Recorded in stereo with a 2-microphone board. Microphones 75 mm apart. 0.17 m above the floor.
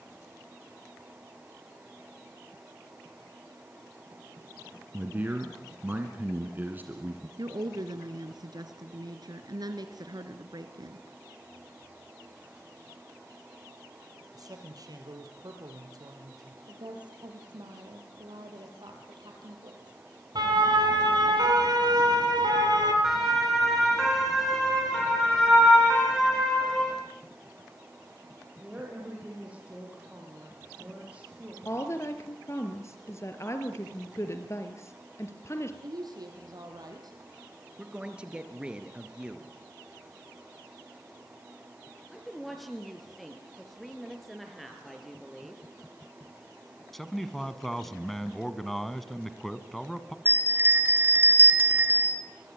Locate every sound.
4.9 s a man speaking: 25° right (ahead or behind), 2 m
7.4 s a woman speaking: 60° right (ahead or behind), 2 m
14.3 s a man speaking: 55° right (ahead or behind), 4 m
16.7 s a woman speaking: 75° right (ahead or behind), 6 m
20.4 s a siren: 65° right (ahead or behind), 6 m
23.0 s a siren: 5° right (ahead or behind), 7 m; by 26.9 s centre (ahead or behind), 11.5 m
28.6 s a woman speaking: 15° right (ahead or behind), 8 m
31.6 s a woman speaking: 40° left (ahead or behind), 3 m
35.8 s a woman speaking: 60° right (ahead or behind), 7 m
37.8 s a man speaking: 15° right (ahead or behind), 3 m
42.1 s a woman speaking: centre (ahead or behind), 4 m
46.9 s a man speaking: 5° left (ahead or behind), 1.5 m
50.2 s a bell: 25° right (ahead or behind), 2.5 m